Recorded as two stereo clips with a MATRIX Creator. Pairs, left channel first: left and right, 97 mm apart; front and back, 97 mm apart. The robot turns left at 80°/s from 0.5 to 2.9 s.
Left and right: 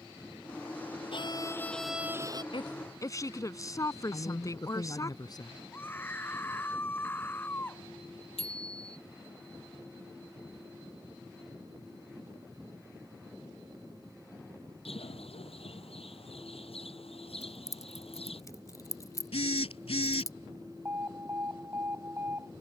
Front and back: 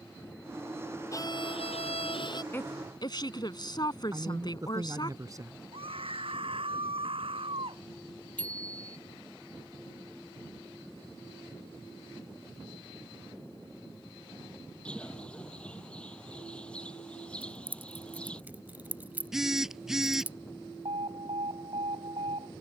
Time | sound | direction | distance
1.1 | a violin | 60° left | ?
2.5 | a woman speaking | 70° left | ?
4.1 | a man speaking | 130° left | ?
5.7 | a scream | 160° left | ?
8.4 | a bicycle bell | 75° left | ?
14.8 | a bird | 80° left | ?
17.4 | keys jangling | 120° left | ?
19.3 | a phone buzzing | 95° left | ?
20.9 | an alarm | 155° right | ?